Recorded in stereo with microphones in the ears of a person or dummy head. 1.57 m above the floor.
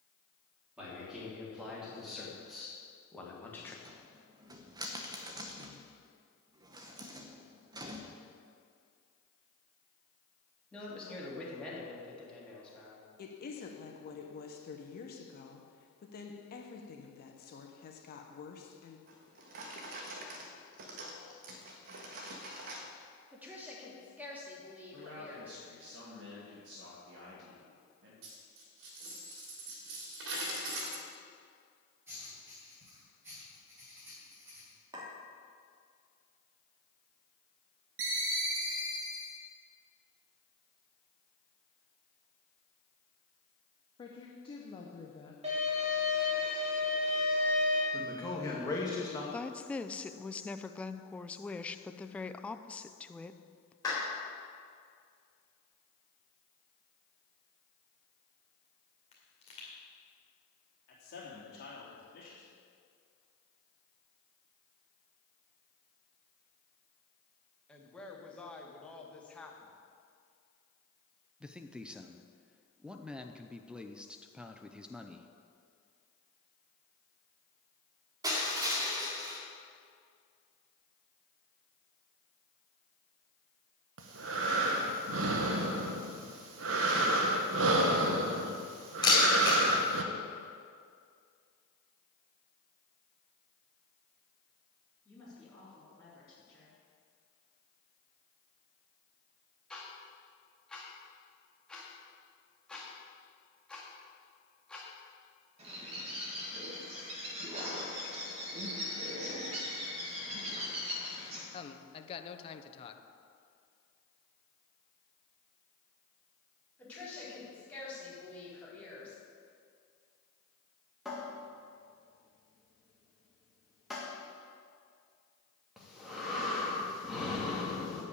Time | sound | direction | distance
0.8 | a man speaking | centre (ahead or behind) | 3.5 m
3.9 | a cupboard door | 20° right (ahead or behind) | 0.8 m
10.7 | a man speaking | centre (ahead or behind) | 3.5 m
13.2 | a woman speaking | 55° left (ahead or behind) | 1.2 m
19.1 | a drawer | 45° right (ahead or behind) | 1.2 m
23.3 | a woman speaking | 15° right (ahead or behind) | 3 m
24.9 | a man speaking | 75° right (ahead or behind) | 2.5 m
28.2 | a dropped coin | 70° right (ahead or behind) | 2.5 m
32.1 | writing | 10° right (ahead or behind) | 3 m
34.9 | a clink | 30° right (ahead or behind) | 2.5 m
38.0 | a ringtone | 60° right (ahead or behind) | 1.5 m
44.0 | a woman speaking | 30° left (ahead or behind) | 0.9 m
45.4 | a violin | 30° right (ahead or behind) | 2 m
47.9 | a man speaking | 20° left (ahead or behind) | 2 m
49.3 | a woman speaking | 5° left (ahead or behind) | 0.5 m
53.8 | a clap | 25° left (ahead or behind) | 4.5 m
59.1 | a pop | 35° left (ahead or behind) | 2 m
60.9 | a man speaking | 60° left (ahead or behind) | 3.5 m
67.7 | a woman speaking | 10° left (ahead or behind) | 1.4 m
71.4 | a man speaking | 10° right (ahead or behind) | 0.6 m
78.2 | crushing | 25° right (ahead or behind) | 2 m
84.0 | breathing | 80° right | 1.1 m
89.0 | a camera shutter | 25° left (ahead or behind) | 2.5 m
95.0 | a woman speaking | 10° left (ahead or behind) | 4.5 m
99.7 | ticking | 5° left (ahead or behind) | 1.8 m
105.6 | a bird | 40° right (ahead or behind) | 2.5 m
111.5 | a man speaking | 30° left (ahead or behind) | 0.9 m
116.8 | a woman speaking | 5° left (ahead or behind) | 4.5 m
121.0 | a cupboard door | 5° left (ahead or behind) | 2.0 m
125.8 | breathing | 10° right (ahead or behind) | 2 m